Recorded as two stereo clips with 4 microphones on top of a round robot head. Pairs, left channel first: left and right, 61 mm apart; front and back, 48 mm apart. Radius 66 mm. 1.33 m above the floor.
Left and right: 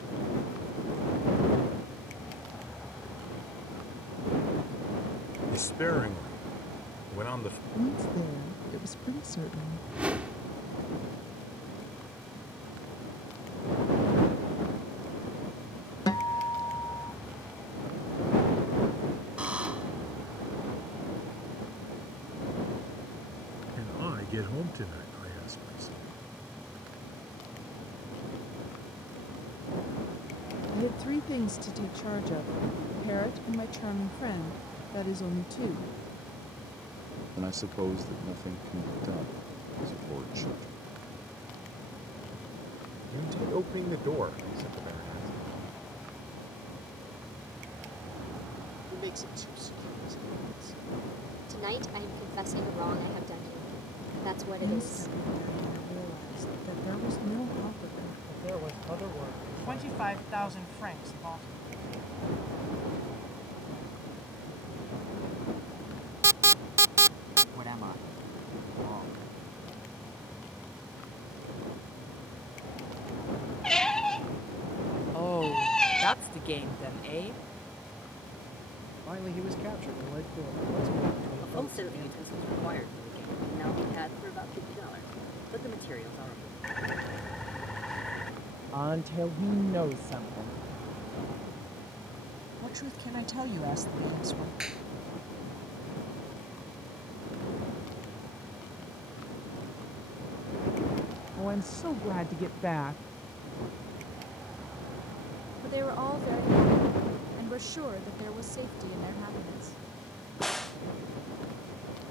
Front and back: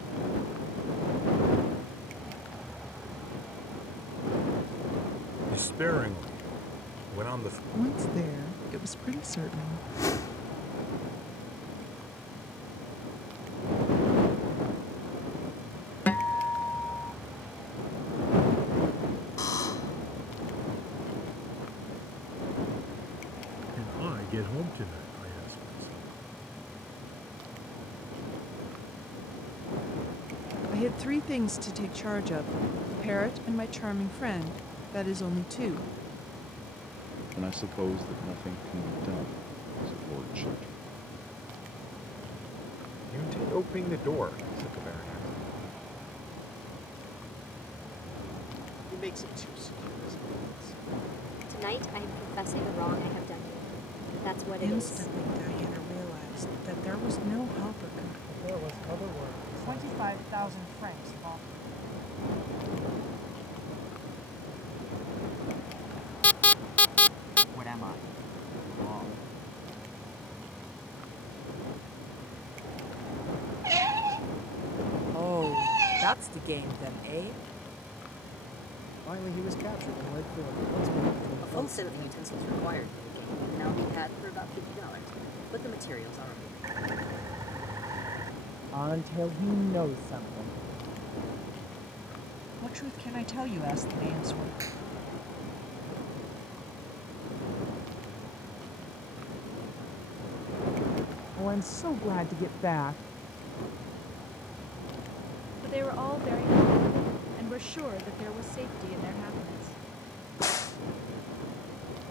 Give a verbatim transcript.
He sparingly went on the... Once there, it was pretty certain. Can I get home tonight? I asked myself. I had three things to take charge of. The parrot and my charming friend. That is only two. And I suppose that nothing can be done as a Lord should. You intend opening the door, said the Baroness. He makes it too secure as it is. Tonight I am confessing the wrong I have done you. That's what it Instantly, is. Instantly, Diana realized that there was no help at all. There was other work. Twenty-five thousand francs bought. That's the game then, eh? Finally, he was captured and led for a full set of utensils required. Now we have for about fifty dollars, but the materials are available. Until he knows something. What truth can I tell you? Asked the Ainsworth. Oh, I'm so glad to get back. They were all very happy, and were sure that there was safety in their happiness.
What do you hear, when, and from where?
5.5 s a man speaking: 135° left; by 7.6 s 150° left
7.8 s a woman speaking: 85° left
9.9 s a whoosh: 15° right
16.1 s a guitar: 50° left
19.4 s a buzzer: 15° right
23.8 s a man speaking: 130° right
30.7 s a woman speaking: 80° left
37.4 s a man speaking: 115° right
43.1 s a man speaking: 75° right
48.9 s a man speaking: 80° right
51.5 s a woman speaking: 55° right
54.6 s a woman speaking: 80° left
58.3 s a man speaking: 155° right
59.7 s a woman speaking: straight behind
66.2 s an alarm: 55° right
67.5 s a man speaking: 90° right
73.6 s a squeak: 170° left
75.1 s a woman speaking: 155° left
79.0 s a man speaking: 10° right
81.4 s a man speaking: 25° left
86.6 s a bird: 175° left
88.7 s a woman speaking: 135° right
92.6 s a woman speaking: 100° right
94.6 s a clap: 170° right
101.4 s a woman speaking: 10° left
105.6 s a woman speaking: 110° right
110.4 s a crack: 5° left